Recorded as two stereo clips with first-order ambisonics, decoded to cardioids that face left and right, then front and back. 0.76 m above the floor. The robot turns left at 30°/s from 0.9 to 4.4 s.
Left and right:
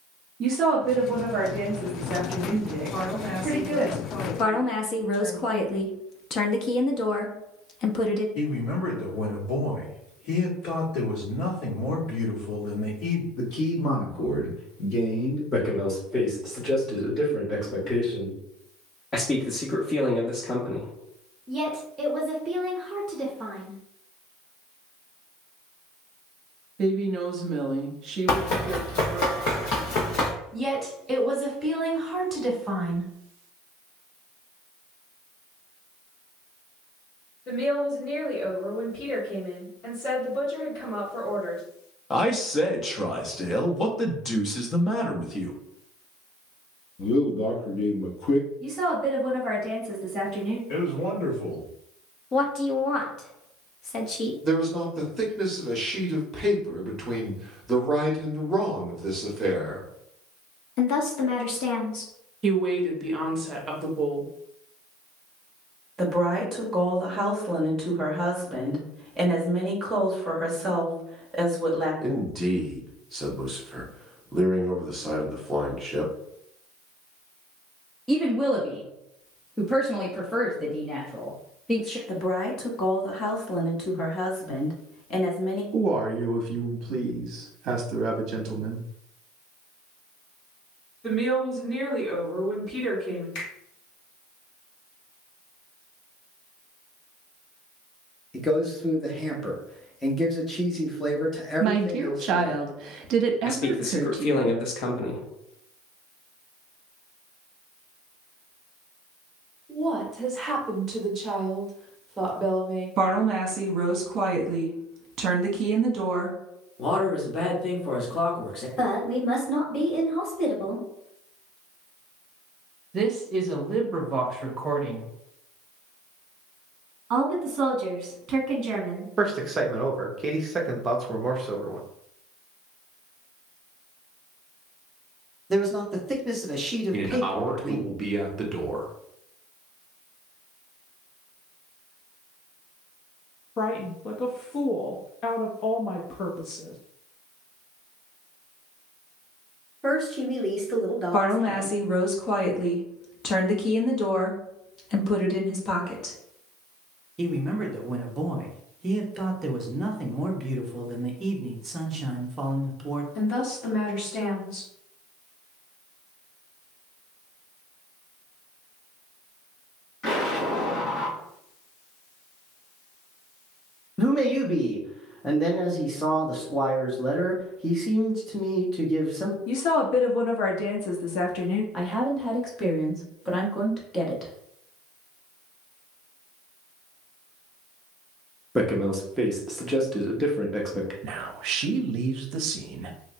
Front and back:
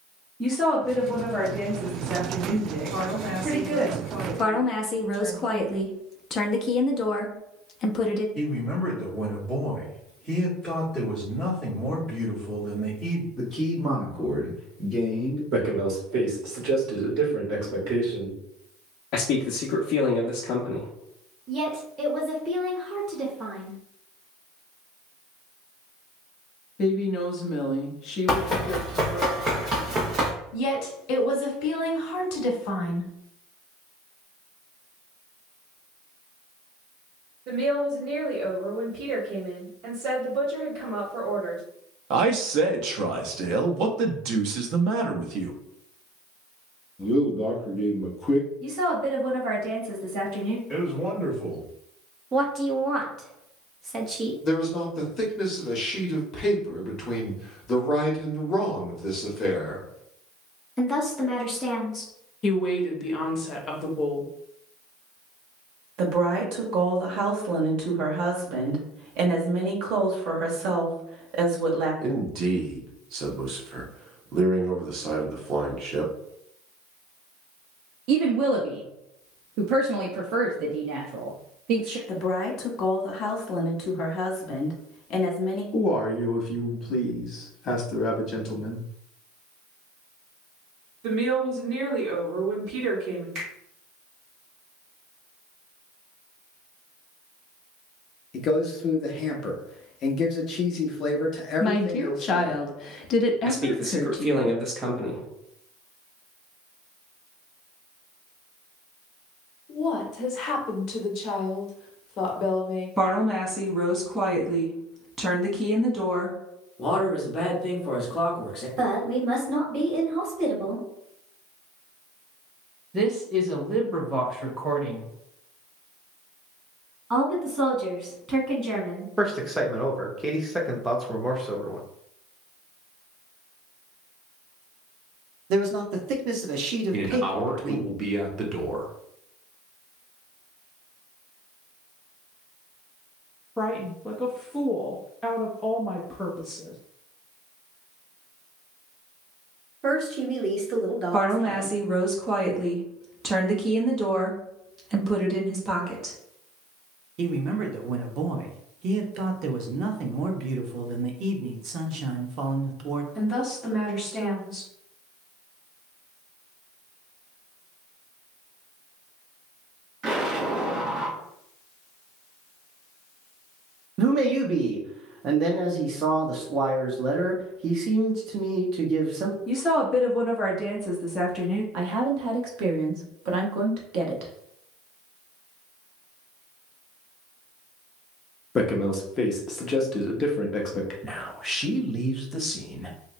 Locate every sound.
0.4 s a woman speaking: 100° right, 0.9 m; by 3.9 s 170° left, 0.9 m
2.9 s a woman speaking: 160° left, 1.6 m; by 5.4 s 115° left, 1.6 m
4.4 s a woman speaking: 55° left, 0.6 m; by 8.2 s 50° left, 0.6 m
8.3 s a man speaking: 95° left, 1.7 m
13.4 s a man speaking: 95° left, 1.5 m
15.5 s a man speaking: 165° left, 1.7 m
19.1 s a man speaking: 25° left, 0.7 m
21.5 s a woman speaking: 140° right, 0.8 m
26.8 s a woman speaking: 40° right, 0.8 m
28.3 s running footsteps: 75° left, 1.7 m; by 30.3 s 135° left, 1.7 m
30.5 s a woman speaking: 10° right, 1.0 m
37.5 s a woman speaking: 135° left, 1.8 m
42.1 s a man speaking: 160° left, 0.7 m
47.0 s a man speaking: 70° left, 0.9 m
48.6 s a woman speaking: straight behind, 1.5 m
50.7 s a man speaking: 90° left, 2 m
52.3 s a woman speaking: 120° left, 0.7 m
54.4 s a man speaking: 15° right, 1.1 m
60.8 s a woman speaking: 85° left, 1.1 m
62.4 s a woman speaking: 40° right, 0.8 m
66.0 s a woman speaking: 165° right, 1.3 m
72.0 s a man speaking: 175° right, 0.9 m
78.1 s a woman speaking: 175° left, 0.6 m
82.1 s a woman speaking: 45° left, 1.2 m
85.7 s a man speaking: 45° right, 0.8 m
91.0 s a woman speaking: 175° left, 1.5 m
93.3 s a finger snap: 120° left, 1.8 m
98.3 s a man speaking: 15° left, 0.7 m
101.6 s a woman speaking: 50° right, 0.7 m
103.5 s a man speaking: 110° left, 0.8 m
109.7 s a woman speaking: 10° right, 0.9 m
113.0 s a woman speaking: 110° right, 1.0 m
116.8 s a man speaking: 50° left, 1.1 m
118.8 s a woman speaking: 145° left, 2.0 m
122.9 s a man speaking: 130° right, 1.0 m
127.1 s a woman speaking: 120° right, 1.0 m
129.2 s a man speaking: 100° right, 0.6 m
135.5 s a man speaking: 170° right, 0.7 m
136.9 s a man speaking: 155° right, 0.7 m
143.6 s a woman speaking: 80° left, 0.6 m
149.8 s a woman speaking: 175° right, 1.0 m
151.1 s a woman speaking: 125° left, 0.8 m
157.2 s a man speaking: 155° right, 0.7 m
163.2 s a woman speaking: 85° left, 1.4 m
170.0 s an explosion: 140° left, 1.4 m
174.0 s a man speaking: 160° left, 0.7 m
179.5 s a woman speaking: 75° left, 0.8 m
181.7 s a woman speaking: 160° left, 0.9 m
188.6 s a man speaking: straight ahead, 0.6 m
191.0 s a man speaking: 90° right, 0.6 m